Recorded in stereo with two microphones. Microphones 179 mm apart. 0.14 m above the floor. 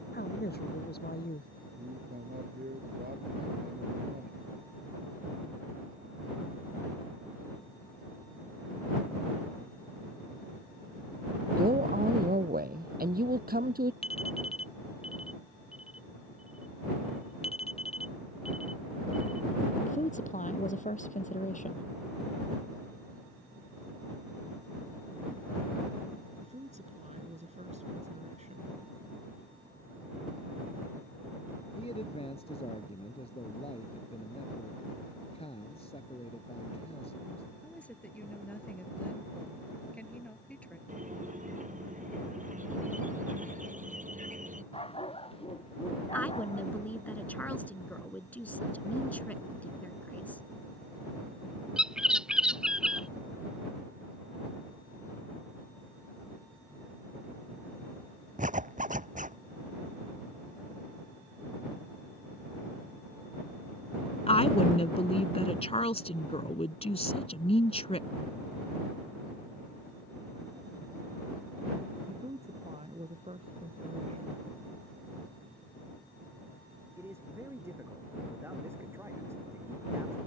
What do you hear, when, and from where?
0.1 s a woman speaking: 60° left (ahead or behind)
1.8 s a man speaking: 60° right (ahead or behind)
11.5 s a man speaking: 55° right (ahead or behind)
14.0 s an alarm: 30° left (ahead or behind)
19.8 s a woman speaking: 45° left (ahead or behind)
26.4 s a woman speaking: 40° right (ahead or behind)
31.8 s a man speaking: 35° left (ahead or behind)
37.6 s a woman speaking: 5° left (ahead or behind)
40.9 s a squeak: 45° right (ahead or behind)
44.7 s a dog barking: 30° left (ahead or behind)
46.1 s a woman speaking: 10° left (ahead or behind)
51.8 s a bird: 5° right (ahead or behind)
58.4 s a zipper: 45° right (ahead or behind)
64.3 s a woman speaking: 35° left (ahead or behind)
72.1 s a woman speaking: 35° right (ahead or behind)
77.0 s a man speaking: 15° right (ahead or behind)